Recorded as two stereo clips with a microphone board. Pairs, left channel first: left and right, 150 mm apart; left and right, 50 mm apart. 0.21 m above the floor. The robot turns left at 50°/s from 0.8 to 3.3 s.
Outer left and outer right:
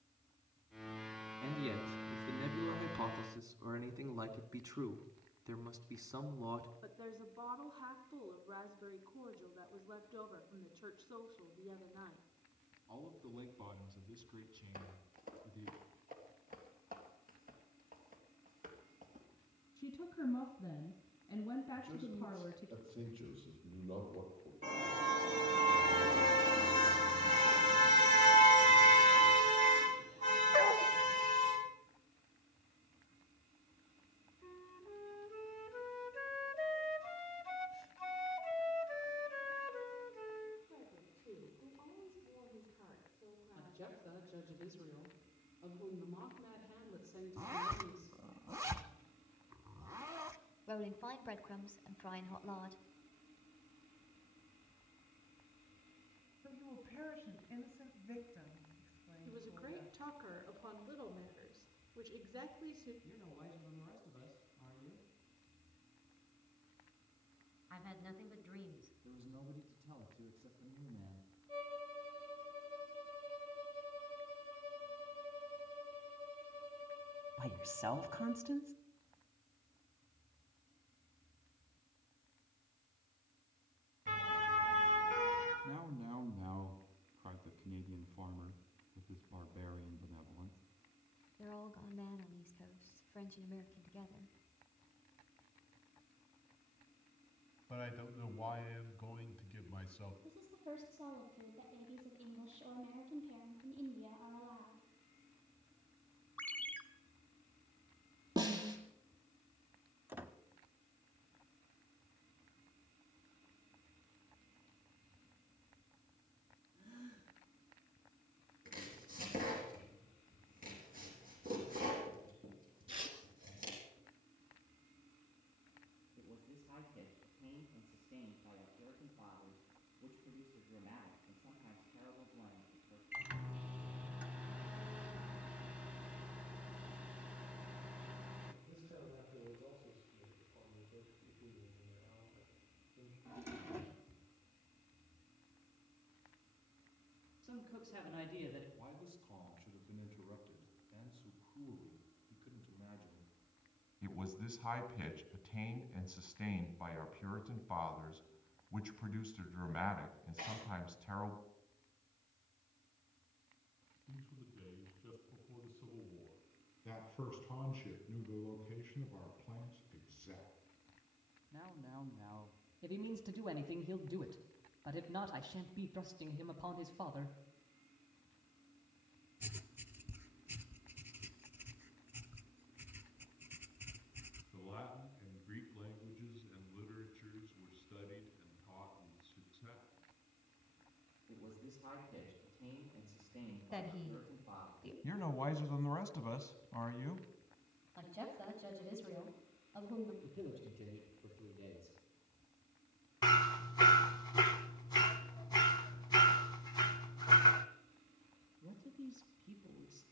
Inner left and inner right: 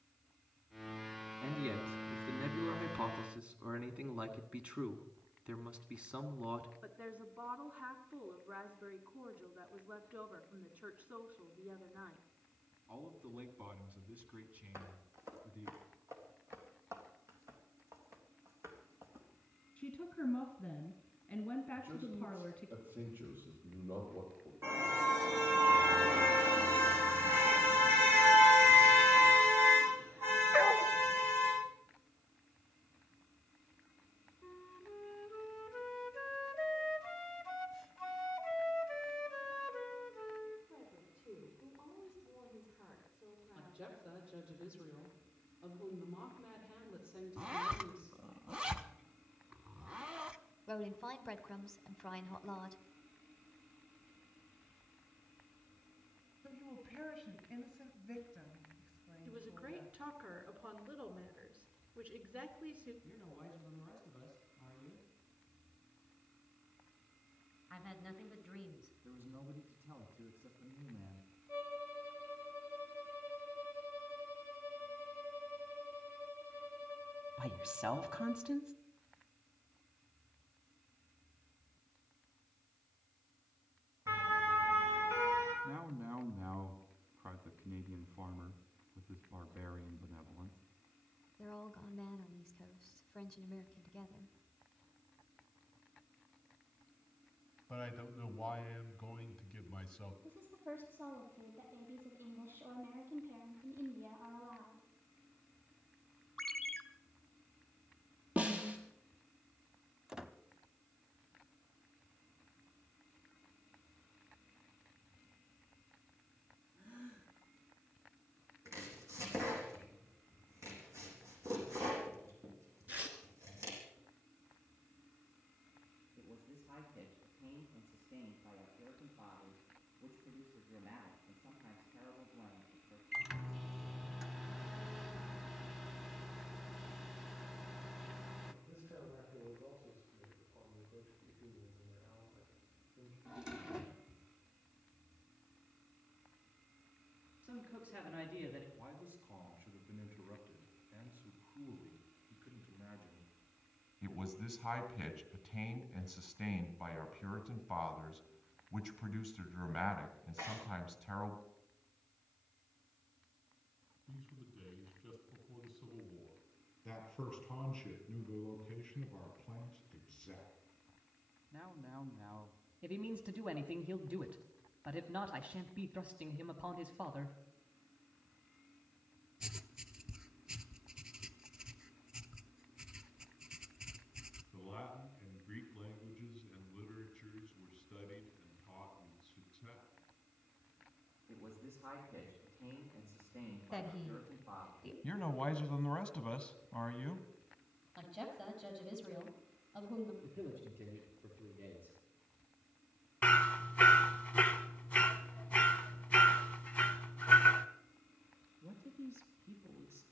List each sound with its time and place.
1.4 s a man speaking: 55° right, 1.6 m; by 6.7 s 150° right, 1.6 m
6.8 s a woman speaking: 30° right (ahead or behind), 1.6 m
12.9 s a man speaking: 30° right (ahead or behind), 2.0 m
14.7 s footsteps: 75° right (ahead or behind), 4 m; by 19.3 s 60° right (ahead or behind), 3 m
19.8 s a woman speaking: 25° left (ahead or behind), 1.7 m
21.7 s a man speaking: 40° right (ahead or behind), 6.5 m
24.6 s a car horn: 65° right (ahead or behind), 7.5 m
30.5 s a dog barking: 30° right (ahead or behind), 0.9 m
34.4 s a flute: centre (ahead or behind), 1.4 m
40.7 s a woman speaking: 15° right (ahead or behind), 7.5 m
43.5 s a woman speaking: 20° right (ahead or behind), 7.5 m
47.4 s a zipper: 20° right (ahead or behind), 0.8 m
50.7 s a woman speaking: 10° left (ahead or behind), 1.0 m
56.4 s a woman speaking: 15° right (ahead or behind), 3.5 m
59.2 s a woman speaking: 25° right (ahead or behind), 2 m
63.0 s a man speaking: 5° left (ahead or behind), 6 m
67.7 s a woman speaking: 10° right (ahead or behind), 2.0 m
69.0 s a man speaking: 45° right (ahead or behind), 1.8 m
71.5 s a violin: 40° right (ahead or behind), 3.5 m
77.4 s a woman speaking: 20° right (ahead or behind), 1.0 m
84.1 s a siren: 65° right (ahead or behind), 4 m; by 85.5 s 70° right (ahead or behind), 5.5 m
85.6 s a man speaking: 45° right (ahead or behind), 1.4 m
91.4 s a woman speaking: 15° left (ahead or behind), 1.0 m
97.7 s a man speaking: 10° left (ahead or behind), 1.6 m
100.2 s a woman speaking: 60° right (ahead or behind), 6 m
106.4 s a ringtone: 10° left (ahead or behind), 1.0 m
108.4 s a snare drum: 30° right (ahead or behind), 2 m
110.1 s a squeak: 15° right (ahead or behind), 0.8 m
116.8 s a gasp: 35° right (ahead or behind), 6 m
118.7 s chopping: 80° right, 4.5 m
122.9 s tearing paper: 40° right (ahead or behind), 2.5 m
126.2 s a man speaking: 50° right (ahead or behind), 3 m
133.1 s a microwave: 10° right (ahead or behind), 1.0 m
138.6 s a man speaking: 45° right (ahead or behind), 8.5 m
143.2 s a drawer: 15° right (ahead or behind), 2.5 m
147.4 s a man speaking: 30° right (ahead or behind), 4 m
148.8 s a man speaking: 40° right (ahead or behind), 3.5 m
154.0 s a man speaking: 10° right (ahead or behind), 2 m
160.4 s tearing paper: 85° right, 5.5 m
164.1 s a man speaking: 20° right (ahead or behind), 6.5 m
166.8 s a man speaking: 10° left (ahead or behind), 5.5 m
171.5 s a man speaking: 25° right (ahead or behind), 1.1 m
172.8 s a man speaking: 30° right (ahead or behind), 1.0 m
179.4 s writing: 15° right (ahead or behind), 0.6 m
184.5 s a man speaking: 10° left (ahead or behind), 4 m
191.3 s a man speaking: 70° right (ahead or behind), 10 m
193.7 s a woman speaking: centre (ahead or behind), 1.3 m
195.0 s a man speaking: 20° left (ahead or behind), 1.2 m
198.0 s a woman speaking: 20° right (ahead or behind), 5 m
200.2 s a man speaking: 50° right (ahead or behind), 4 m
203.2 s hammering: 30° left (ahead or behind), 0.7 m
208.6 s a man speaking: 65° right (ahead or behind), 3 m